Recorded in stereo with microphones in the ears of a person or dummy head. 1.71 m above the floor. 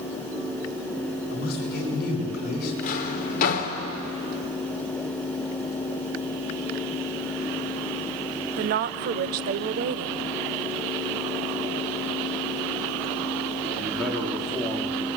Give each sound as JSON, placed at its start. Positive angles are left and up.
{"t": 1.3, "sound": "a man speaking", "side_deg": 55, "distance_m": 8.5}
{"t": 2.8, "sound": "a drawer", "side_deg": 50, "distance_m": 3.0}
{"t": 8.6, "sound": "a woman speaking", "side_deg": -45, "distance_m": 0.6}
{"t": 13.8, "sound": "a man speaking", "side_deg": 5, "distance_m": 4.5}